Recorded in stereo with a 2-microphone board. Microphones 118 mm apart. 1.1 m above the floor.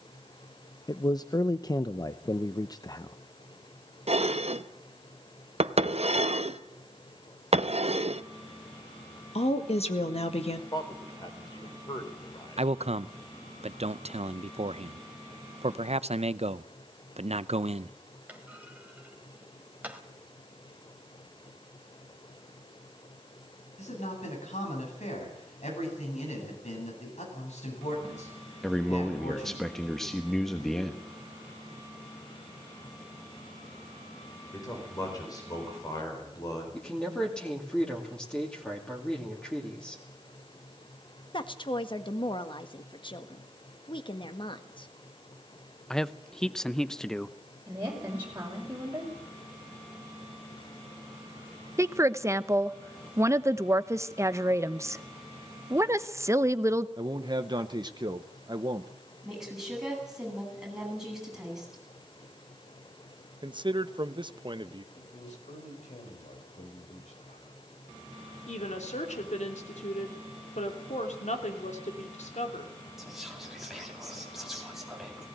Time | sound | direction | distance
0.9 | a man speaking | 35° left (ahead or behind) | 0.6 m
4.1 | dishes clattering | 60° right (ahead or behind) | 0.6 m
9.3 | a woman speaking | 60° left (ahead or behind) | 1.7 m
10.7 | a man speaking | 40° left (ahead or behind) | 3.5 m
12.6 | a man speaking | 65° right (ahead or behind) | 0.5 m
18.3 | a clunk | 15° right (ahead or behind) | 2.5 m
23.8 | a man speaking | 80° left | 9 m
28.6 | a man speaking | 5° left (ahead or behind) | 1.2 m
34.5 | a man speaking | 35° left (ahead or behind) | 5 m
36.7 | a man speaking | 10° left (ahead or behind) | 2.5 m
41.3 | a woman speaking | 45° left (ahead or behind) | 1.5 m
45.9 | a man speaking | 5° left (ahead or behind) | 0.6 m
47.7 | a woman speaking | 20° right (ahead or behind) | 5.5 m
51.8 | a woman speaking | 25° right (ahead or behind) | 0.7 m
57.0 | a man speaking | 40° right (ahead or behind) | 0.9 m
59.2 | a woman speaking | 5° right (ahead or behind) | 9.5 m
63.4 | a man speaking | 40° right (ahead or behind) | 0.8 m
65.0 | a man speaking | 85° left | 5 m
68.5 | a woman speaking | 85° left | 3 m
73.0 | whispering | 5° right (ahead or behind) | 2.5 m